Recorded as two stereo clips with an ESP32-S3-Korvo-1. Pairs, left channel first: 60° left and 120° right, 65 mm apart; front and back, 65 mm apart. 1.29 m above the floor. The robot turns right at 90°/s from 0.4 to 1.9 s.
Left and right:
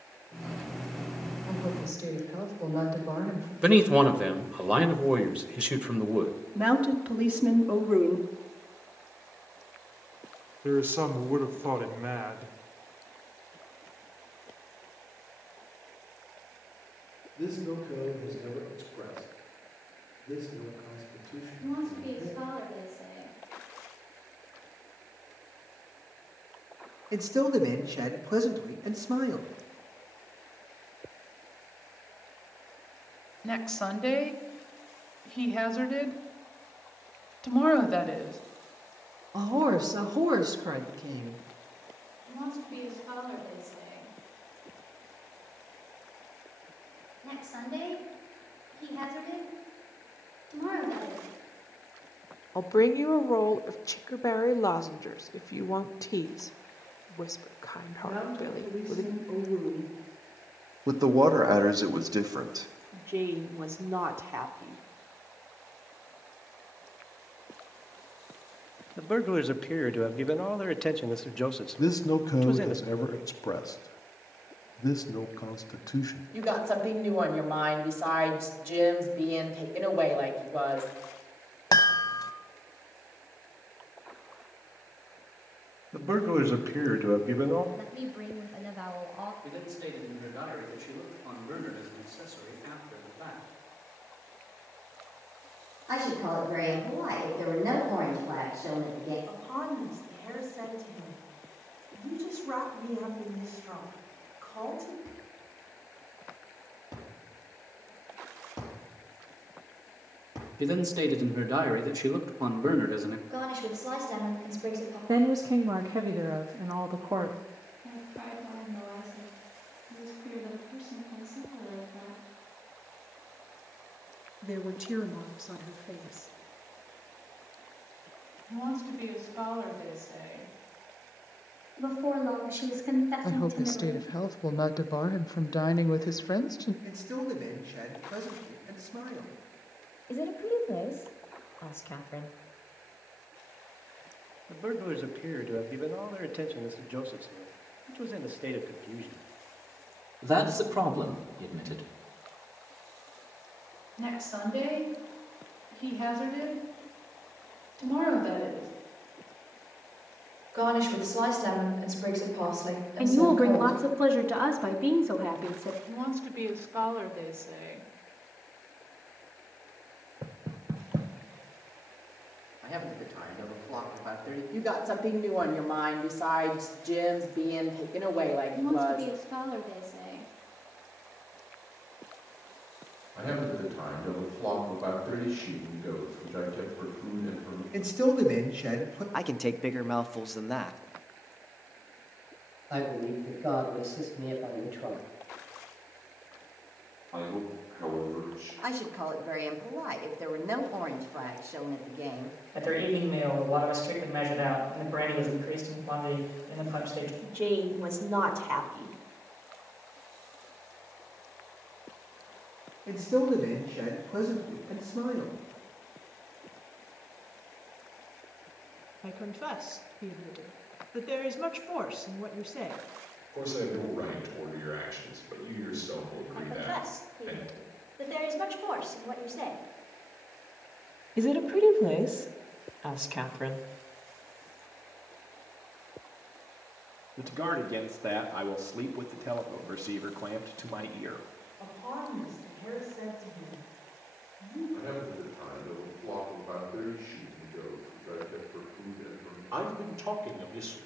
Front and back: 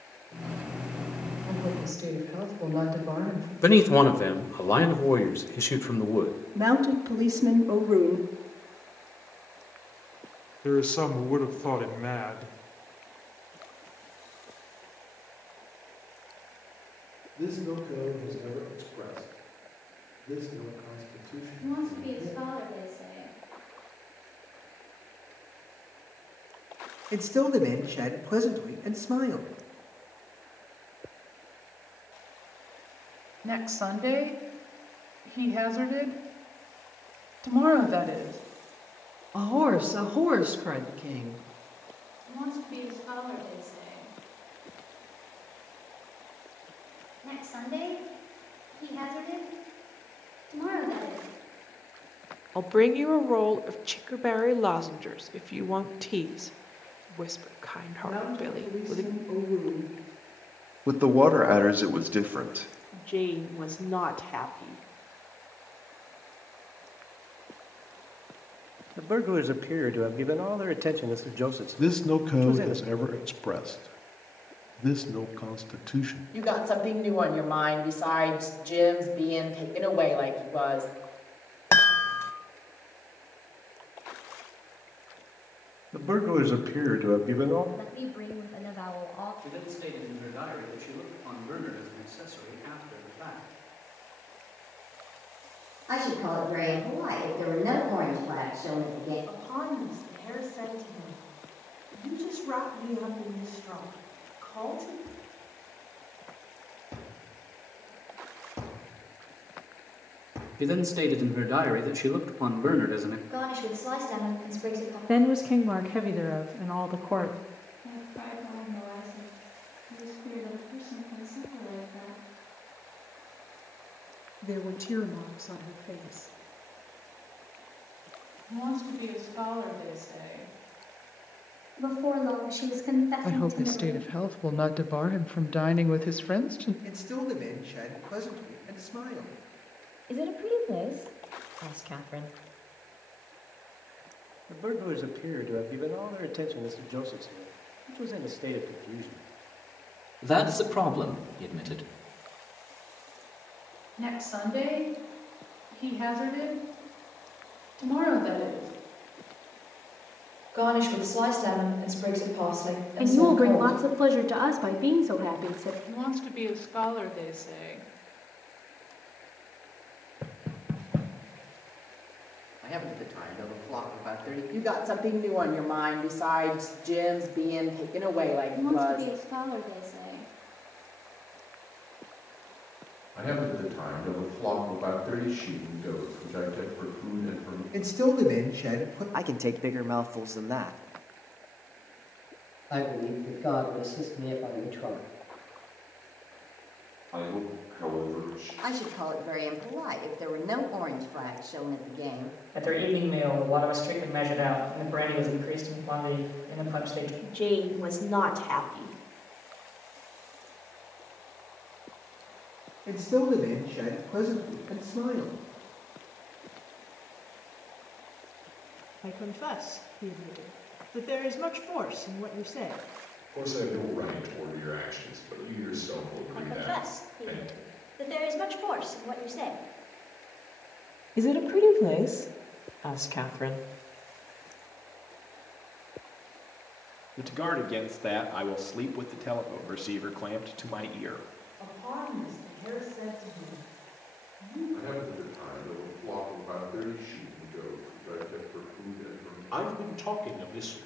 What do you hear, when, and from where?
1.5 s a woman speaking: 170° left, 4 m; by 3.5 s 150° right, 4 m
3.6 s a man speaking: 45° right, 0.8 m
6.5 s a woman speaking: 175° left, 1.0 m
10.6 s a man speaking: 70° right, 0.9 m
17.4 s a man speaking: 120° right, 5.5 m
21.6 s a woman speaking: 80° right, 4.5 m
27.1 s a man speaking: 135° right, 1.2 m
33.4 s a woman speaking: 140° left, 1.0 m
39.3 s a woman speaking: 115° right, 0.9 m
42.2 s a woman speaking: 110° right, 4 m
47.2 s a woman speaking: 120° right, 5.5 m
52.5 s a woman speaking: 90° left, 0.5 m
58.0 s a woman speaking: 75° right, 1.7 m
60.9 s a man speaking: 115° right, 0.8 m
62.9 s a woman speaking: 70° right, 0.9 m
69.0 s a man speaking: 140° left, 0.5 m
71.8 s a man speaking: 80° left, 0.7 m
76.3 s a woman speaking: 70° right, 2 m
81.7 s a chime: 50° left, 0.5 m
85.9 s a man speaking: 160° right, 1.2 m
87.8 s a woman speaking: 55° right, 1.3 m
89.4 s a man speaking: 125° right, 4 m
95.9 s a woman speaking: 145° right, 3 m
99.3 s a woman speaking: 70° right, 3 m
105.0 s a thud: 140° right, 4 m
110.6 s a man speaking: 145° right, 1.2 m
113.3 s a woman speaking: 130° right, 3 m
115.1 s a woman speaking: 100° right, 0.6 m
117.8 s a woman speaking: 65° right, 2.5 m
124.4 s a woman speaking: 45° right, 1.6 m
128.5 s a woman speaking: 155° right, 4 m
131.8 s a woman speaking: 165° right, 3 m
133.2 s a woman speaking: 70° left, 0.5 m
136.8 s a man speaking: 105° right, 1.9 m
140.1 s a woman speaking: 110° left, 1.0 m
144.5 s a man speaking: 175° left, 0.9 m
150.2 s a man speaking: 85° right, 1.5 m
154.0 s a woman speaking: 110° right, 5.5 m
160.5 s a woman speaking: 135° right, 4.5 m
163.0 s a woman speaking: 175° right, 1.3 m
165.8 s a woman speaking: 70° right, 1.2 m
170.2 s knocking: 120° right, 0.6 m
172.6 s a man speaking: 105° right, 2.5 m
174.5 s a woman speaking: 140° right, 2.5 m
178.5 s a woman speaking: 160° right, 1.3 m
183.2 s a man speaking: 80° right, 4.5 m
187.7 s a man speaking: straight behind, 1.7 m
189.1 s a man speaking: 150° left, 0.5 m
192.7 s a man speaking: 75° right, 5 m
197.1 s a man speaking: 120° right, 2.5 m
198.6 s a woman speaking: 170° right, 1.4 m
202.5 s a man speaking: 155° right, 4.5 m
207.2 s a woman speaking: 75° right, 1.8 m
212.9 s a man speaking: 115° right, 1.8 m
219.0 s a woman speaking: 50° right, 1.6 m
223.3 s a man speaking: 145° right, 4.5 m
226.3 s a woman speaking: 80° right, 2.5 m
231.2 s a woman speaking: 45° right, 1.2 m
237.2 s a man speaking: 85° right, 0.8 m
241.6 s a woman speaking: 150° right, 5 m
244.7 s a man speaking: 110° right, 3 m
249.5 s a man speaking: 85° right, 3 m